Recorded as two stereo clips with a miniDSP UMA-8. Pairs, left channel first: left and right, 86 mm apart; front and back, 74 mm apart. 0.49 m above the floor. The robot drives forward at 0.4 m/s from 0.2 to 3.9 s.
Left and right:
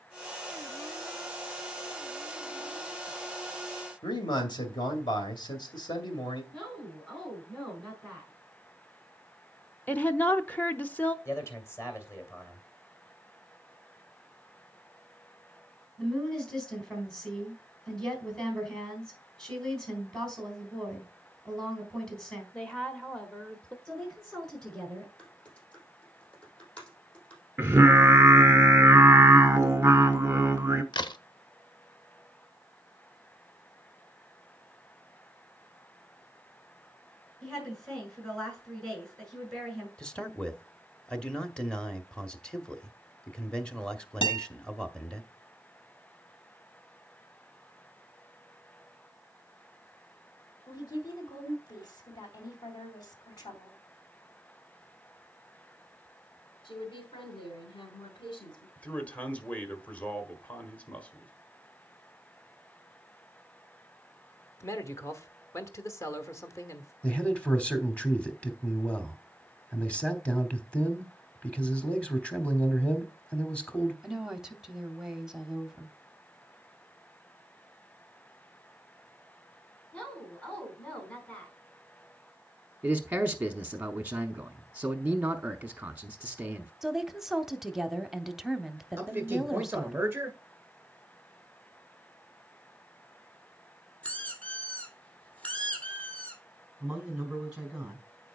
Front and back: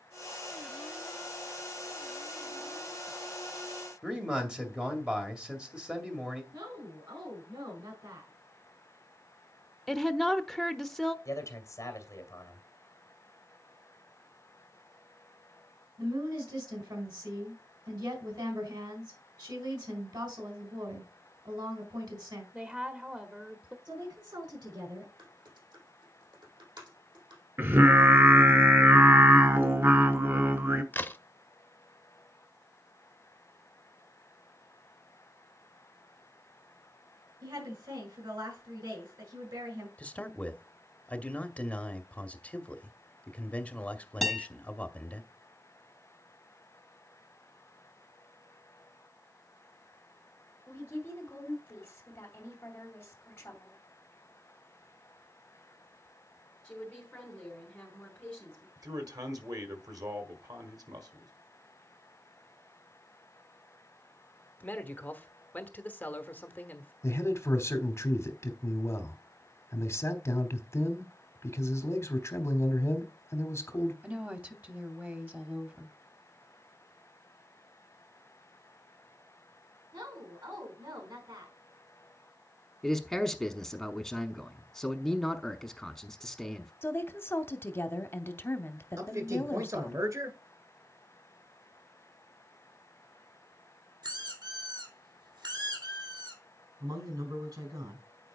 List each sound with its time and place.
4.0 s a man speaking: 100° left, 2 m
6.5 s a woman speaking: 175° left, 5 m
9.9 s a woman speaking: 80° left, 0.7 m
11.2 s a man speaking: 40° left, 2.5 m
16.0 s a woman speaking: 170° left, 3.5 m
22.5 s a woman speaking: 145° left, 1.0 m
23.9 s a woman speaking: 175° left, 6 m
25.2 s typing on a keyboard: 165° left, 4 m
27.6 s singing: 145° right, 1.2 m
30.9 s a crack: 60° left, 0.6 m
37.4 s a woman speaking: 175° left, 6 m
40.0 s a man speaking: 30° left, 0.9 m
44.2 s a guitar: 90° left, 1.1 m
50.7 s a woman speaking: 60° left, 2.5 m
56.6 s a woman speaking: 75° left, 3.5 m
58.8 s a man speaking: 160° left, 1.6 m
64.6 s a man speaking: 55° left, 1.0 m
67.0 s a man speaking: 20° left, 1.4 m
74.0 s a woman speaking: 155° right, 1.1 m
79.9 s a woman speaking: 165° left, 4 m
82.8 s a man speaking: 75° right, 0.9 m
86.8 s a woman speaking: 10° right, 0.7 m
89.0 s a man speaking: 155° right, 1.9 m
94.0 s a squeak: 165° left, 1.6 m
96.8 s a man speaking: 170° right, 4.5 m